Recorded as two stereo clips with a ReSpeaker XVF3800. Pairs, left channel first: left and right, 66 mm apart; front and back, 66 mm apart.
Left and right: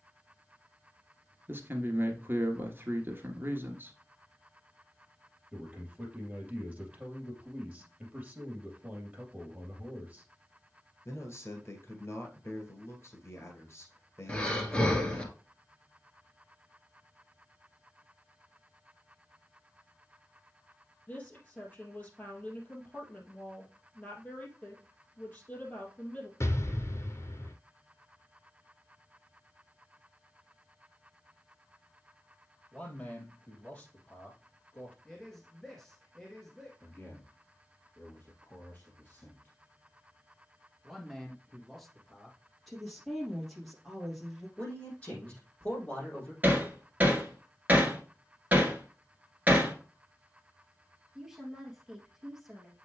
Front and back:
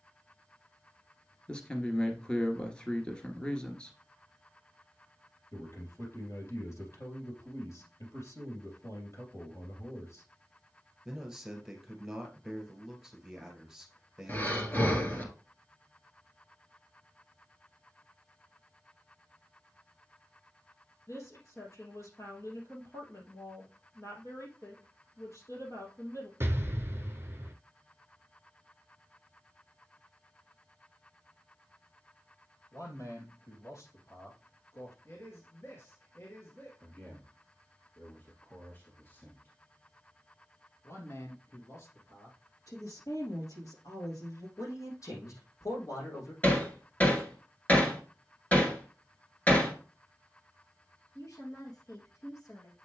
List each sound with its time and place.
1.5 s a man speaking: 65° right, 1.3 m
5.5 s a man speaking: 25° right, 3 m
11.1 s a man speaking: 100° left, 1.7 m
14.3 s breathing: 35° left, 1.5 m
21.1 s a woman speaking: 30° left, 2.5 m
26.4 s an explosion: 130° left, 0.6 m
32.7 s a man speaking: 25° left, 3 m
35.0 s a man speaking: 10° left, 1.9 m
36.8 s a man speaking: 45° left, 2 m
40.8 s a man speaking: 5° left, 2.5 m
42.7 s a woman speaking: 5° left, 3 m
44.6 s a man speaking: 25° left, 4 m
46.4 s hammering: 45° right, 1.6 m
51.1 s a woman speaking: 5° right, 2.0 m